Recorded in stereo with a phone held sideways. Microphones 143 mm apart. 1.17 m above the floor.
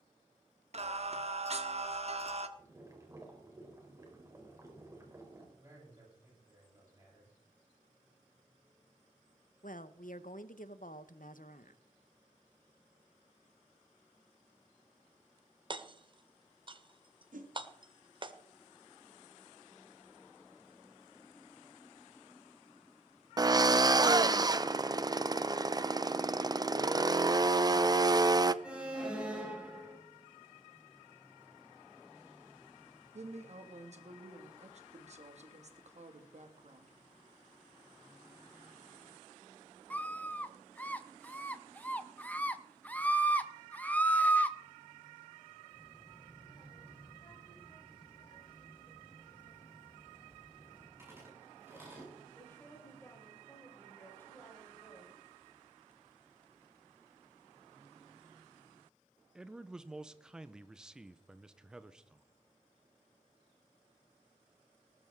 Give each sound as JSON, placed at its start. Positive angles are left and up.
{"t": 0.7, "sound": "singing", "side_deg": -50, "distance_m": 1.1}
{"t": 2.6, "sound": "boiling", "side_deg": -20, "distance_m": 3.5}
{"t": 5.6, "sound": "a man speaking", "side_deg": -20, "distance_m": 9.0}
{"t": 9.6, "sound": "a woman speaking", "side_deg": 70, "distance_m": 0.9}
{"t": 15.7, "sound": "hammering", "side_deg": -35, "distance_m": 1.1}
{"t": 17.3, "sound": "a whoosh", "side_deg": -70, "distance_m": 1.5}
{"t": 23.4, "sound": "a drill", "side_deg": -30, "distance_m": 0.5}
{"t": 28.6, "sound": "an alarm", "side_deg": -10, "distance_m": 5.0}
{"t": 33.1, "sound": "a woman speaking", "side_deg": -55, "distance_m": 2.0}
{"t": 39.9, "sound": "a scream", "side_deg": 10, "distance_m": 1.3}
{"t": 45.7, "sound": "a child speaking", "side_deg": 35, "distance_m": 4.0}
{"t": 51.0, "sound": "chewing", "side_deg": -15, "distance_m": 9.5}
{"t": 52.4, "sound": "a woman speaking", "side_deg": 15, "distance_m": 5.0}
{"t": 59.4, "sound": "a man speaking", "side_deg": -5, "distance_m": 0.7}